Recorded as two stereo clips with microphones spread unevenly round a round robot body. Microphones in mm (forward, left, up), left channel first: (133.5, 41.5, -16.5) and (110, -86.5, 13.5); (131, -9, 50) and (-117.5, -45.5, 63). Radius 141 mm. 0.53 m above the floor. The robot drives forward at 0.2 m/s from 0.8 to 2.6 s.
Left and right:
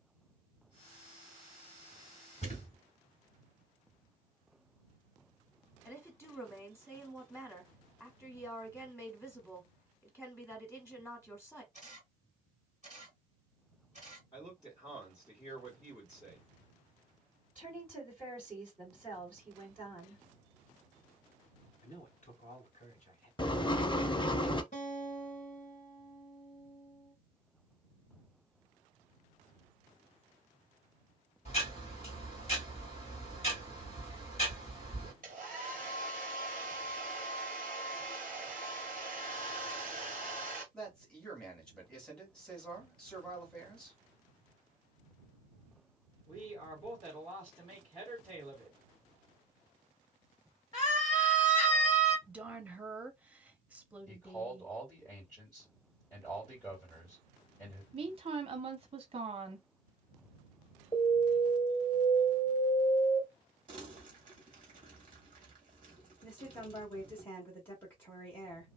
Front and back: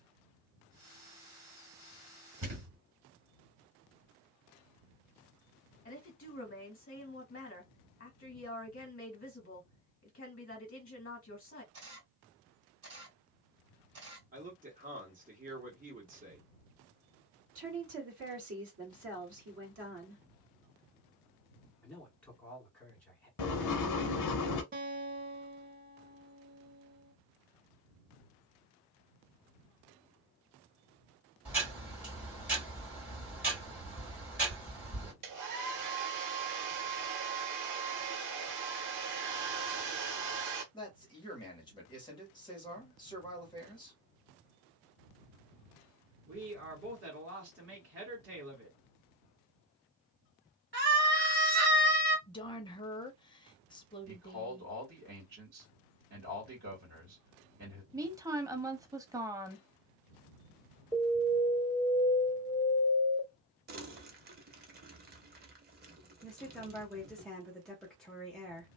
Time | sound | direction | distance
2.4 | a thud | 145° left | 1.8 m
5.8 | a woman speaking | 20° left | 1.2 m
11.7 | a camera shutter | 140° left | 1.8 m
14.3 | a man speaking | 135° left | 1.3 m
17.6 | a woman speaking | 150° left | 1.9 m
21.8 | a man speaking | 90° left | 1.7 m
23.4 | writing | 20° left | 0.6 m
24.7 | a guitar | 130° left | 1.1 m
31.4 | ticking | 105° left | 1.9 m
35.2 | a hair dryer | 160° right | 0.8 m
40.7 | a man speaking | 45° left | 1.3 m
46.3 | a man speaking | 165° left | 1.7 m
50.7 | a scream | 140° left | 1.6 m
52.3 | a woman speaking | straight ahead | 0.6 m
54.1 | a man speaking | 150° left | 1.6 m
57.9 | a woman speaking | 100° right | 0.7 m
60.9 | an alarm | 110° left | 2 m
63.7 | crumpling | 155° right | 0.9 m
66.2 | a woman speaking | 90° left | 0.9 m